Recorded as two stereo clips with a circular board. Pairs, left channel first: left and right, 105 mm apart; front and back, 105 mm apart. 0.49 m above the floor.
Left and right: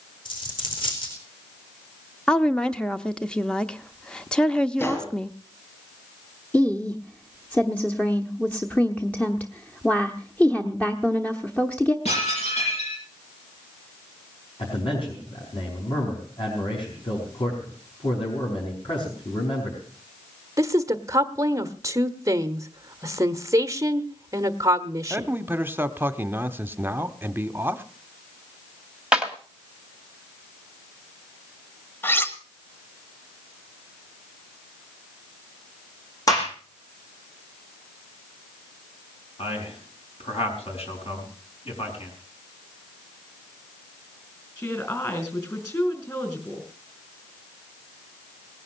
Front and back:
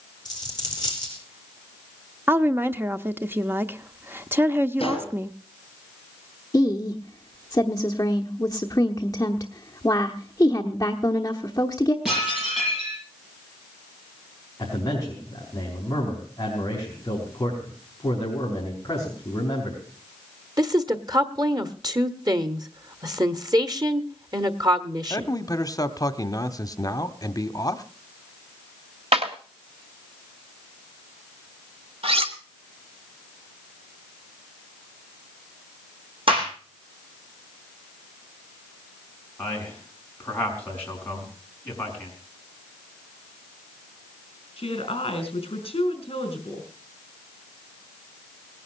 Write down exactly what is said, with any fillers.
I'll remind her of it if you like. Tell her you asked me." "He," said Missus Vrain, with supreme contempt. "Why, he hadn't backbone enough for folks to get—" At the mention of that name, a murmur of admiration filled the courtroom, for there were many present who remembered it. "This is the coupling of two things, a sensation and a cognition." "Hadn't we better stop talking nonsense now and be off?" I, perhaps I shall come, if I can." She had eyes which were too intelligible.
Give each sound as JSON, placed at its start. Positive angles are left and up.
{"t": 0.2, "sound": "a dropped coin", "azimuth_deg": 50, "distance_m": 4.5}
{"t": 2.3, "sound": "a woman speaking", "azimuth_deg": 160, "distance_m": 0.7}
{"t": 4.8, "sound": "a gunshot", "azimuth_deg": 25, "distance_m": 5.0}
{"t": 6.5, "sound": "a woman speaking", "azimuth_deg": 30, "distance_m": 1.0}
{"t": 12.1, "sound": "dishes clattering", "azimuth_deg": 95, "distance_m": 9.5}
{"t": 14.6, "sound": "a man speaking", "azimuth_deg": 60, "distance_m": 5.0}
{"t": 20.6, "sound": "a woman speaking", "azimuth_deg": -140, "distance_m": 1.1}
{"t": 25.1, "sound": "a man speaking", "azimuth_deg": -30, "distance_m": 0.9}
{"t": 29.1, "sound": "a clap", "azimuth_deg": -170, "distance_m": 1.9}
{"t": 32.0, "sound": "cutlery clinking", "azimuth_deg": 160, "distance_m": 1.2}
{"t": 36.3, "sound": "a gunshot", "azimuth_deg": 145, "distance_m": 4.5}
{"t": 39.4, "sound": "a man speaking", "azimuth_deg": 75, "distance_m": 5.5}
{"t": 44.6, "sound": "a woman speaking", "azimuth_deg": 30, "distance_m": 5.0}